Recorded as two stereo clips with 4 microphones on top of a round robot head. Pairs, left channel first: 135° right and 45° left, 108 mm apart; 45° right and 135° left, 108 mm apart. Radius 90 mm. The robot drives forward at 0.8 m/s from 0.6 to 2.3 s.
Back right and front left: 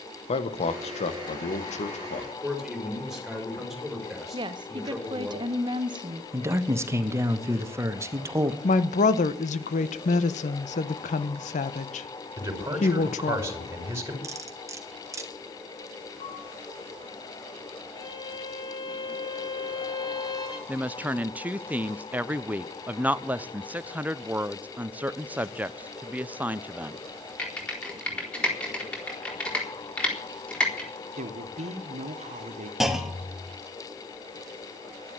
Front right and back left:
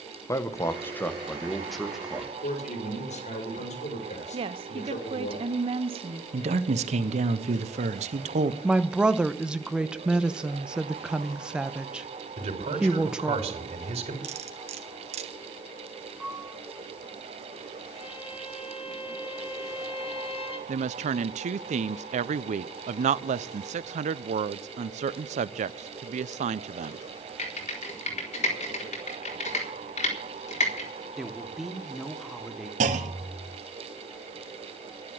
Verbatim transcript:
Five o'clock struck by the old church clock. Earthly and the sky becomes overcast. Yes, he could play to any medicine. When darkness came down through the firs, he told, "My brother is a great medicine," said the cunning savage. The departure he will of Carson and his companions. They must turn in two themes every week of not less than six hundred words on certain subjects to be assigned to them. There will be no holiday.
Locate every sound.
0.3 s a man speaking: 110° right, 1.4 m; by 2.3 s 145° right, 2.5 m
2.4 s a man speaking: 40° right, 5.5 m
4.3 s a woman speaking: 95° left, 0.9 m
6.3 s a man speaking: 110° left, 1.2 m
8.6 s a woman speaking: 140° right, 0.9 m
12.4 s a man speaking: 110° left, 4 m
14.2 s cutlery clinking: 110° left, 1.8 m
16.2 s a piano: 140° right, 5.5 m
17.9 s a violin: 80° right, 2.5 m
20.7 s a woman speaking: 120° left, 0.5 m
27.4 s typing on a keyboard: 55° right, 4 m
31.2 s a woman speaking: 45° left, 1.4 m
32.8 s a clunk: 130° left, 1.6 m